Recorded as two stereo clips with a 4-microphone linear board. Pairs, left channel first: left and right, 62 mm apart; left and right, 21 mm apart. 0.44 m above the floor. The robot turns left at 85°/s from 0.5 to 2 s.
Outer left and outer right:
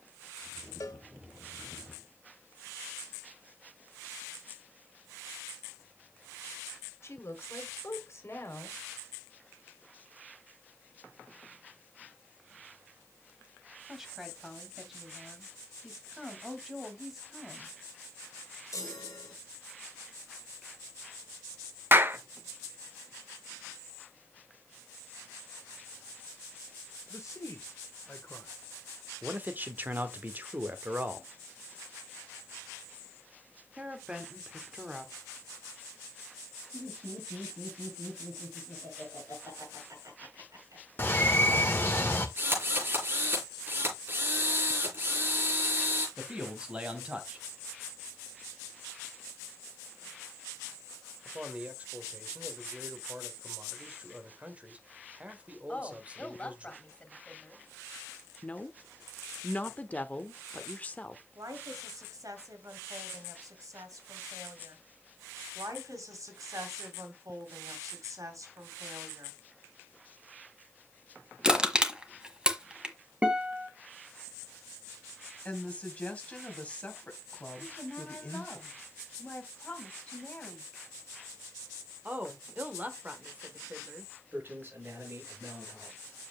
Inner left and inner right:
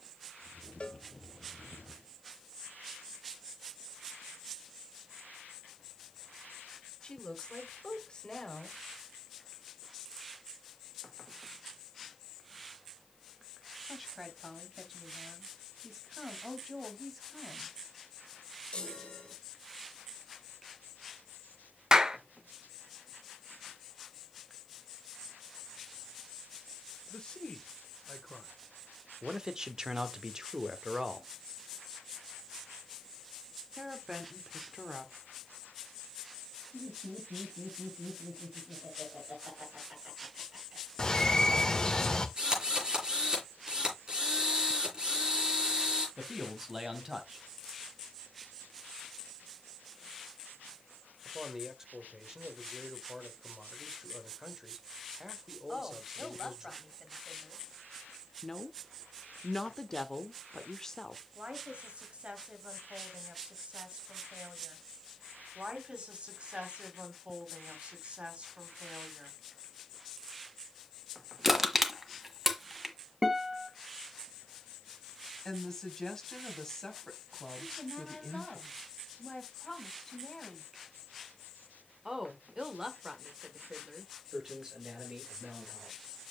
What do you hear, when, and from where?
0.8 s a cowbell: 70° left (ahead or behind), 0.7 m; by 1.0 s 65° left (ahead or behind), 0.7 m
7.0 s a woman speaking: 45° left (ahead or behind), 1.9 m
13.9 s a woman speaking: 5° right (ahead or behind), 2.5 m
18.7 s a chime: 60° left (ahead or behind), 2 m
21.9 s a clap: 35° right (ahead or behind), 0.8 m
27.1 s a man speaking: 50° left (ahead or behind), 1.2 m
29.2 s a man speaking: 30° right (ahead or behind), 0.9 m
33.8 s a woman speaking: 15° right (ahead or behind), 1.4 m
36.7 s laughter: 60° right (ahead or behind), 5.5 m
41.0 s a bird: 35° left (ahead or behind), 1.6 m
42.4 s a drill: 35° right (ahead or behind), 6.5 m
46.2 s a man speaking: 15° right (ahead or behind), 2.5 m
51.2 s a man speaking: 20° right (ahead or behind), 1.4 m
55.7 s a woman speaking: 20° left (ahead or behind), 2.5 m
58.4 s a woman speaking: 25° left (ahead or behind), 0.8 m
61.4 s a woman speaking: 70° right (ahead or behind), 2.0 m
65.5 s a woman speaking: 65° right (ahead or behind), 3 m
71.4 s crushing: 15° right (ahead or behind), 1.3 m
73.2 s a guitar: 20° right (ahead or behind), 1.3 m
75.5 s a woman speaking: 20° left (ahead or behind), 2 m
77.6 s a woman speaking: 20° left (ahead or behind), 2.5 m
82.0 s a woman speaking: 30° right (ahead or behind), 1.3 m
84.3 s a man speaking: 35° right (ahead or behind), 6.5 m